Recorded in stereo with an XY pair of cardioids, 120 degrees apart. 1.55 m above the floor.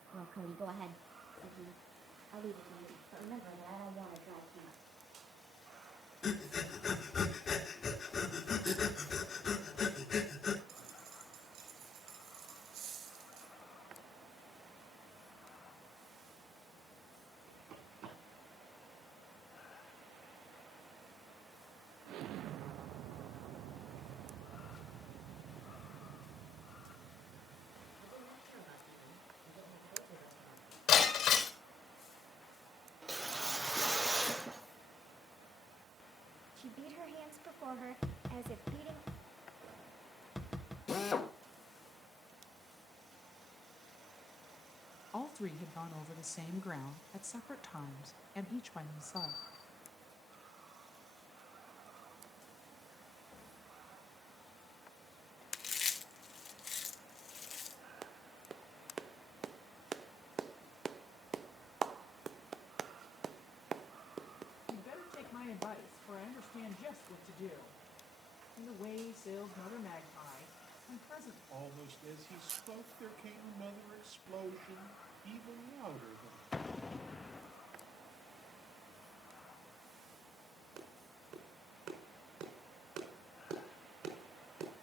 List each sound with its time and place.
0.1 s a woman speaking: 20° right, 1.3 m; by 4.8 s 70° right, 4 m
6.2 s breathing: 45° left, 2.5 m
10.7 s a dropped coin: 70° right, 7 m
17.5 s running footsteps: 65° right, 5 m
22.1 s an explosion: 70° right, 0.6 m
28.0 s a woman speaking: 65° right, 5.5 m
30.9 s breaking glass: 65° left, 4.5 m
33.0 s a whoosh: 5° right, 1.0 m
36.6 s a woman speaking: 40° right, 2 m
38.0 s tapping: 5° left, 1.4 m
40.9 s a drill: 40° left, 1.8 m
45.1 s a woman speaking: 20° left, 1.6 m
49.2 s a bell: 65° left, 1.3 m
55.5 s chewing: 45° left, 1.4 m
58.0 s a clap: 35° right, 0.6 m
64.7 s a woman speaking: 55° left, 2.5 m
71.5 s a man speaking: 55° right, 2.5 m
76.5 s an explosion: 25° left, 0.6 m
80.8 s a clap: 65° right, 5 m